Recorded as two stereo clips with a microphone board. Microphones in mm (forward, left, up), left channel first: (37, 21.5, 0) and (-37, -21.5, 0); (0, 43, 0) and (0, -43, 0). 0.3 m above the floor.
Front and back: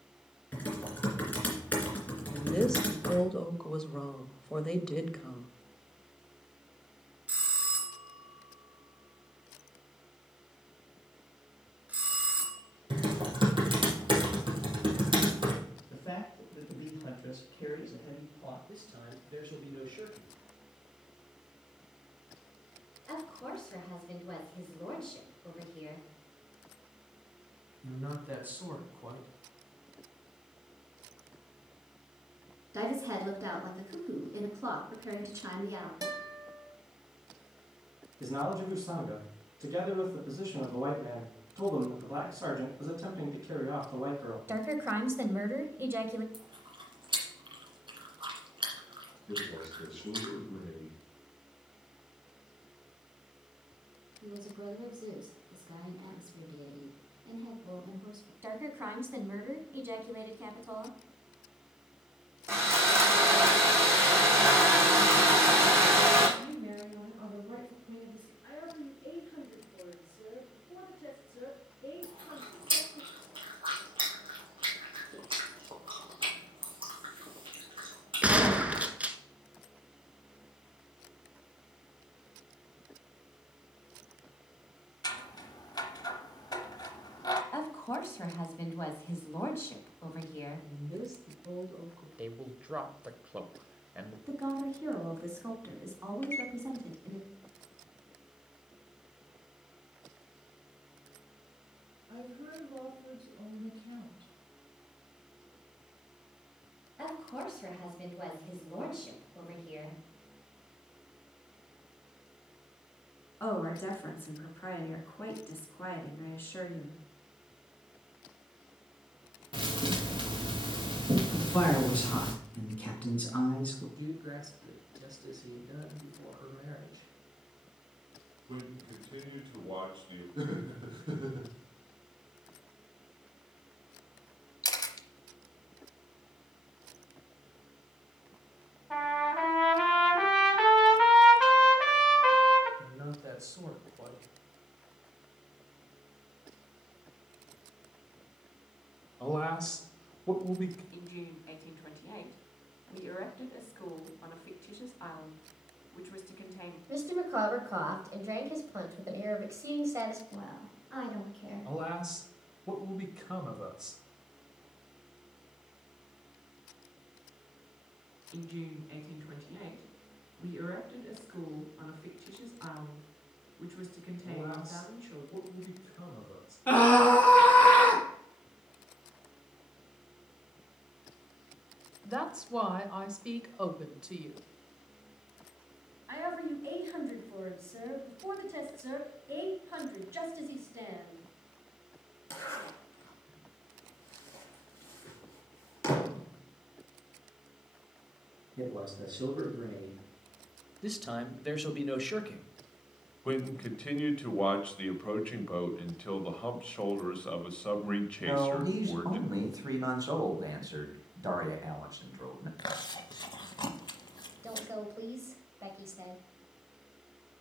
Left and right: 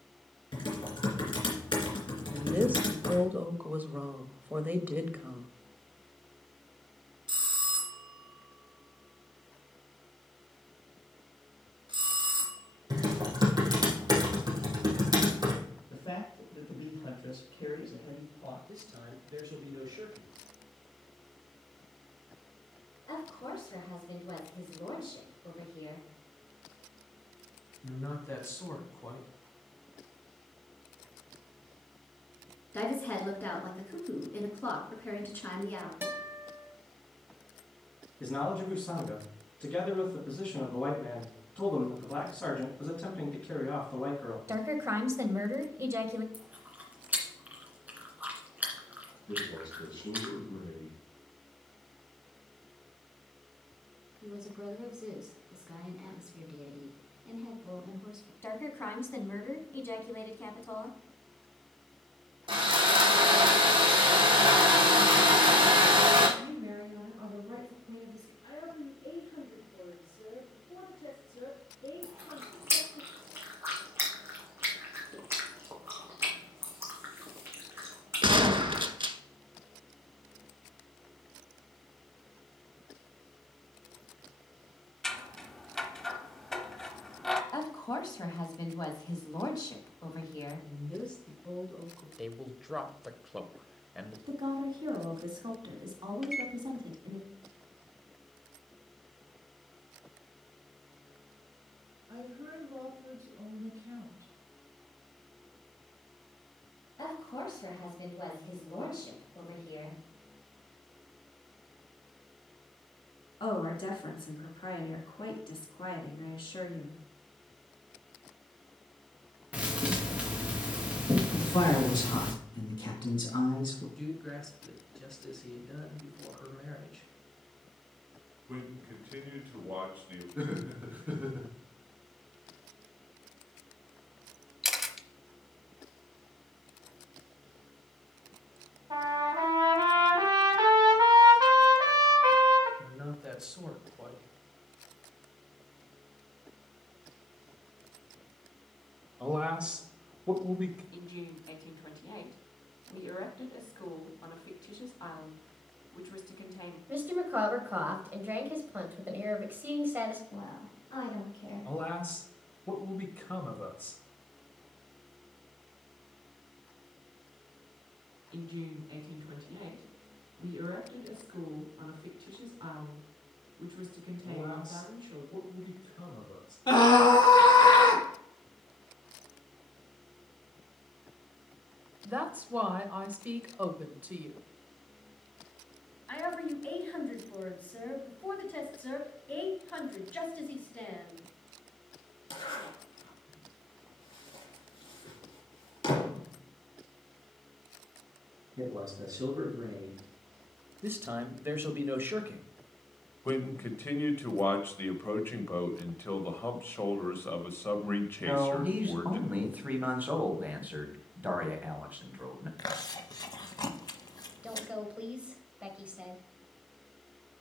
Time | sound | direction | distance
0.5 | typing on a keyboard | 100° left | 2.5 m
2.3 | a woman speaking | 45° right | 1.0 m
7.3 | a bell | 80° right | 4 m
12.9 | typing on a keyboard | 130° right | 3 m
15.9 | a man speaking | 80° left | 3.5 m
18.7 | a man speaking | 125° right | 4.5 m
23.1 | a woman speaking | 115° left | 5.5 m
27.8 | a man speaking | 145° left | 2.5 m
32.7 | a woman speaking | 155° left | 3 m
36.0 | a guitar | 140° right | 1.7 m
38.2 | a man speaking | 160° left | 3 m
44.5 | a woman speaking | 110° right | 1.2 m
46.3 | chewing | 160° right | 2 m
49.3 | a man speaking | 120° left | 4.5 m
54.2 | a woman speaking | 170° right | 3 m
58.4 | a woman speaking | 150° left | 2.0 m
62.5 | sawing | 90° right | 2.5 m
66.4 | a woman speaking | 140° right | 4.5 m
68.4 | a woman speaking | 95° left | 4 m
72.0 | chewing | 150° right | 3 m
78.2 | a gunshot | 75° right | 0.8 m
85.0 | scissors | 10° left | 1.0 m
87.5 | a woman speaking | 80° left | 1.5 m
90.6 | a woman speaking | 165° left | 2.5 m
92.2 | a man speaking | 175° right | 0.9 m
94.3 | a woman speaking | 95° right | 2.5 m
96.2 | a microwave | 5° right | 0.7 m
102.1 | a woman speaking | 135° right | 4 m
107.0 | a woman speaking | 120° left | 5.5 m
113.4 | a woman speaking | 90° left | 3 m
119.5 | a thud | 165° right | 3 m
121.3 | a man speaking | 100° left | 4 m
124.0 | a man speaking | 175° left | 2.5 m
128.5 | a man speaking | 160° right | 3.5 m
130.3 | laughter | 160° right | 3.5 m
134.6 | a camera shutter | 5° right | 0.8 m
138.9 | a trumpet | 70° right | 2.5 m
142.8 | a man speaking | 170° right | 1.8 m
149.2 | a man speaking | 40° right | 1.1 m
150.9 | a woman speaking | 80° left | 1.8 m
156.9 | a woman speaking | 140° right | 1.5 m
160.3 | a woman speaking | 120° left | 3.5 m
161.7 | a man speaking | 135° left | 1.7 m
168.3 | a woman speaking | 95° right | 4 m
174.2 | a man speaking | 80° left | 4.5 m
176.7 | a scream | 100° left | 3.5 m
182.1 | a woman speaking | 100° right | 0.9 m
186.1 | a woman speaking | 155° left | 2.5 m
192.3 | a zipper | 90° left | 3 m
198.6 | a man speaking | 130° right | 3.5 m
200.8 | a man speaking | 65° right | 1.0 m
203.2 | a man speaking | 95° left | 1.1 m
208.2 | a man speaking | 150° right | 1.9 m
212.6 | chewing | 55° left | 0.7 m
214.4 | a woman speaking | 155° right | 1.7 m